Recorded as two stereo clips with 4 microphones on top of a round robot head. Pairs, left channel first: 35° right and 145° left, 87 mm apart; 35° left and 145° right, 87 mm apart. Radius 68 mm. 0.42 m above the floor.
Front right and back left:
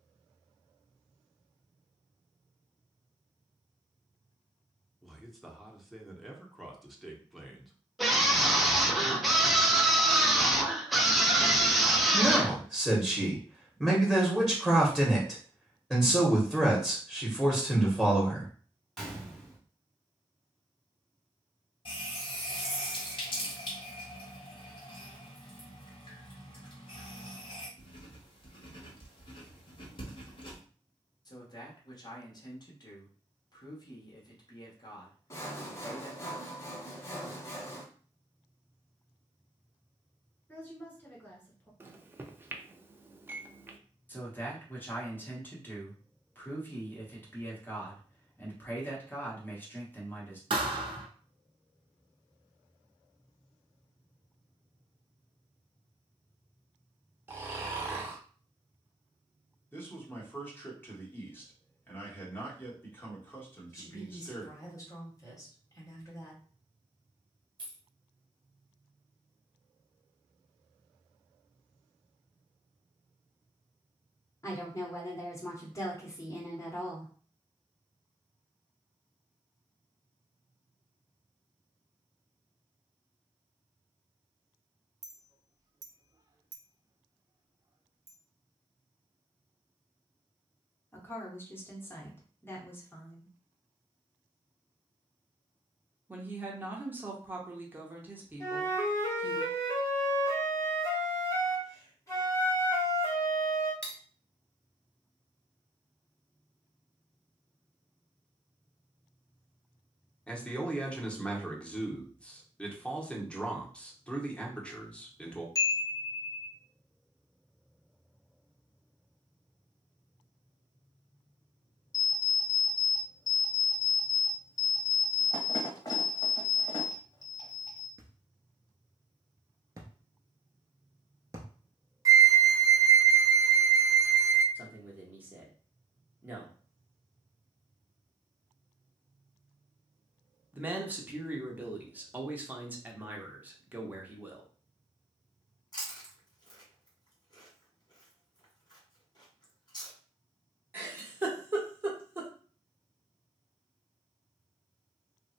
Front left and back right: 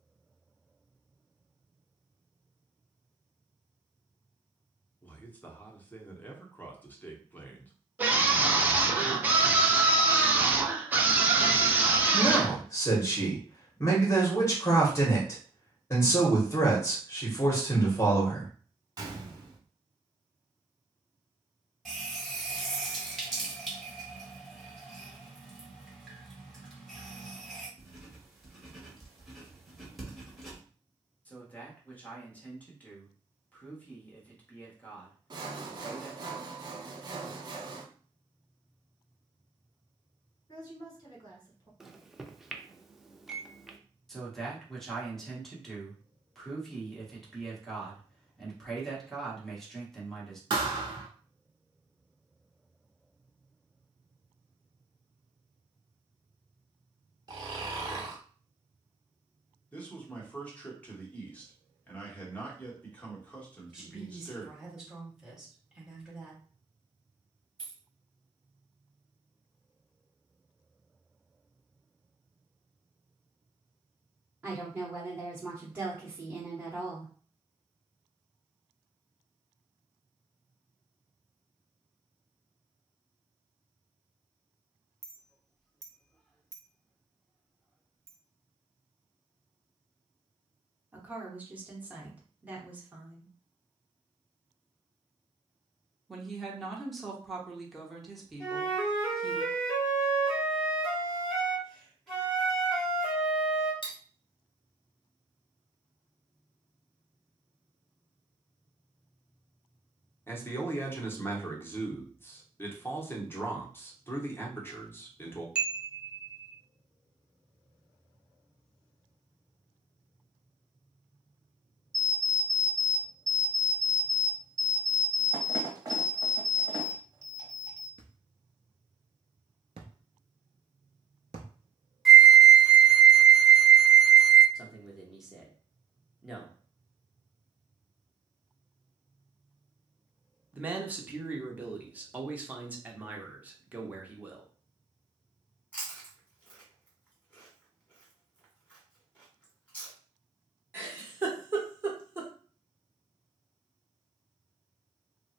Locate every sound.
5.0 s a man speaking: 55° left, 0.8 m
8.0 s a scream: 130° right, 0.8 m
12.1 s a man speaking: 45° left, 1.0 m
19.0 s a gunshot: 125° right, 1.4 m
21.9 s a running tap: 50° right, 1.6 m
27.8 s writing: 55° right, 1.1 m
31.2 s a man speaking: 30° right, 1.0 m
35.3 s sawing: 100° right, 0.7 m
40.5 s a woman speaking: 20° left, 1.8 m
41.8 s a microwave: 135° left, 0.5 m
44.1 s a man speaking: 40° right, 1.2 m
50.5 s a thud: 175° left, 0.8 m
57.3 s snoring: 160° right, 1.0 m
59.7 s a man speaking: 10° right, 1.2 m
63.7 s a woman speaking: 60° right, 1.6 m
67.6 s keys jangling: 140° left, 1.2 m
74.4 s a woman speaking: 75° right, 1.0 m
85.0 s a clink: 125° left, 0.7 m
90.9 s a woman speaking: 80° right, 1.1 m
96.1 s a woman speaking: 125° left, 0.9 m
98.4 s a flute: 50° right, 1.7 m
103.8 s cutlery clinking: 40° left, 1.0 m
110.3 s a man speaking: 25° left, 0.9 m
115.5 s a chime: 70° right, 0.8 m
121.9 s an alarm clock: 85° right, 1.0 m
128.0 s a thud: 160° right, 0.6 m
132.1 s a flute: 135° left, 0.5 m
134.6 s a man speaking: 140° left, 0.8 m
140.5 s a man speaking: straight behind, 0.8 m
145.7 s chewing: 30° right, 1.8 m
150.7 s a giggle: straight behind, 1.3 m